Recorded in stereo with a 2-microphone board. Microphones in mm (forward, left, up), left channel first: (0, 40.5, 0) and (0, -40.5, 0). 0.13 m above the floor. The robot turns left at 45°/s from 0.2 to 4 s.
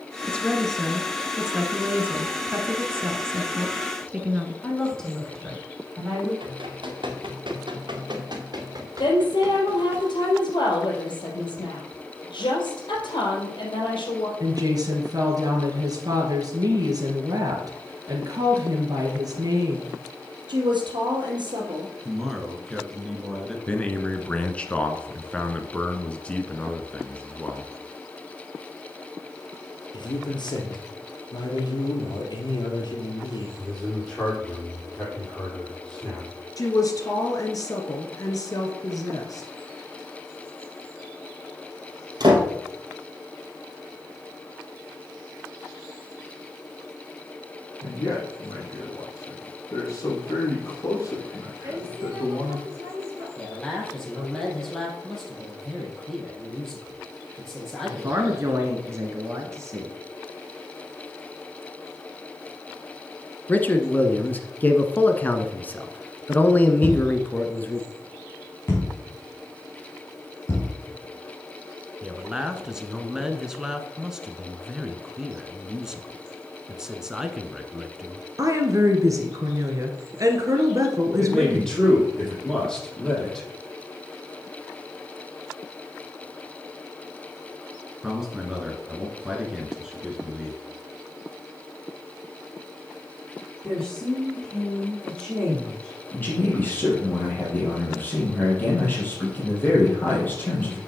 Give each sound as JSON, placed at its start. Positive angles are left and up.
{"t": 0.2, "sound": "a woman speaking", "side_deg": 15, "distance_m": 1.3}
{"t": 4.6, "sound": "a woman speaking", "side_deg": 10, "distance_m": 6.0}
{"t": 6.4, "sound": "running footsteps", "side_deg": -90, "distance_m": 3.5}
{"t": 9.0, "sound": "a woman speaking", "side_deg": 70, "distance_m": 4.0}
{"t": 14.4, "sound": "a woman speaking", "side_deg": -50, "distance_m": 2.5}
{"t": 20.5, "sound": "a woman speaking", "side_deg": -70, "distance_m": 3.5}
{"t": 22.1, "sound": "a man speaking", "side_deg": 5, "distance_m": 1.8}
{"t": 23.7, "sound": "a man speaking", "side_deg": 15, "distance_m": 1.3}
{"t": 29.9, "sound": "a man speaking", "side_deg": 65, "distance_m": 3.0}
{"t": 33.6, "sound": "a man speaking", "side_deg": 10, "distance_m": 5.5}
{"t": 36.6, "sound": "a woman speaking", "side_deg": 50, "distance_m": 2.0}
{"t": 42.2, "sound": "a door slam", "side_deg": -55, "distance_m": 3.0}
{"t": 47.8, "sound": "a man speaking", "side_deg": 45, "distance_m": 4.5}
{"t": 51.6, "sound": "a woman speaking", "side_deg": -30, "distance_m": 2.0}
{"t": 53.4, "sound": "a man speaking", "side_deg": 5, "distance_m": 4.0}
{"t": 57.9, "sound": "a man speaking", "side_deg": -35, "distance_m": 1.6}
{"t": 63.5, "sound": "a man speaking", "side_deg": 20, "distance_m": 1.1}
{"t": 66.8, "sound": "a thud", "side_deg": 30, "distance_m": 3.0}
{"t": 72.0, "sound": "a man speaking", "side_deg": -5, "distance_m": 1.1}
{"t": 78.4, "sound": "a woman speaking", "side_deg": -40, "distance_m": 2.0}
{"t": 81.2, "sound": "a man speaking", "side_deg": 10, "distance_m": 5.0}
{"t": 88.0, "sound": "a man speaking", "side_deg": -10, "distance_m": 1.7}
{"t": 93.6, "sound": "a woman speaking", "side_deg": 5, "distance_m": 5.5}
{"t": 96.1, "sound": "a man speaking", "side_deg": 20, "distance_m": 4.5}